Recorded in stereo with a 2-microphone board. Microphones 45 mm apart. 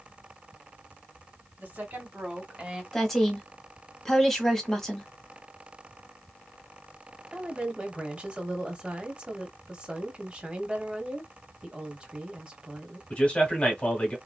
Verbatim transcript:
The second broke and... thirteen. Polish roast mutton. And I bend my branches a little aside so that the sun can shine better on you. The old tree asked politely. But just after nightfall, they got,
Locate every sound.
1.6 s a woman speaking: 45° right (ahead or behind), 1.8 m; by 2.8 s 25° right (ahead or behind), 1.4 m
2.9 s a woman speaking: 5° left (ahead or behind), 1.4 m
7.3 s a woman speaking: 25° right (ahead or behind), 1.0 m
13.1 s a man speaking: 25° left (ahead or behind), 1.3 m